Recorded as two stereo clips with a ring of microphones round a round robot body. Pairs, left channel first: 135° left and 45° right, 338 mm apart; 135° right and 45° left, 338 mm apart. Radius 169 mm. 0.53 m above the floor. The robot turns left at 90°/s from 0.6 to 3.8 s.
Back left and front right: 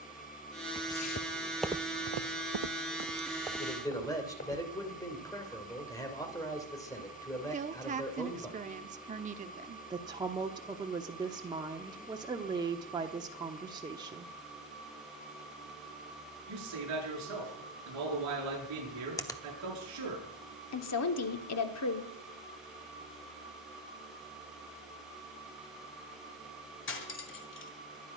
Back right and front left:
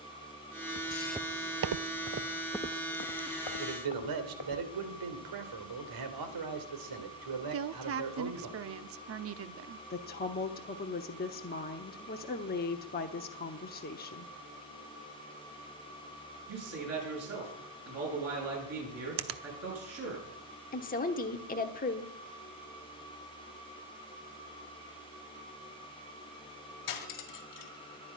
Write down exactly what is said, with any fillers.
That it would have been preferable to have authorized the Senate to elect Skill, out tact, of their and own experience are needed there. The tumult of Elizabeth's mind was allayed by this conversation. You say that yourself, and all the while I've been here, I felt sure. And so indeed it had proved.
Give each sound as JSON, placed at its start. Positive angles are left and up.
{"t": 0.8, "sound": "footsteps", "azimuth_deg": -125, "distance_m": 0.5}
{"t": 3.6, "sound": "a man speaking", "azimuth_deg": 75, "distance_m": 2.5}
{"t": 7.5, "sound": "a woman speaking", "azimuth_deg": 15, "distance_m": 0.8}
{"t": 9.9, "sound": "a woman speaking", "azimuth_deg": -110, "distance_m": 0.9}
{"t": 16.5, "sound": "a man speaking", "azimuth_deg": -5, "distance_m": 8.0}
{"t": 19.2, "sound": "a finger snap", "azimuth_deg": 60, "distance_m": 0.9}
{"t": 20.7, "sound": "a woman speaking", "azimuth_deg": 165, "distance_m": 1.3}
{"t": 26.9, "sound": "cutlery clinking", "azimuth_deg": -170, "distance_m": 2.0}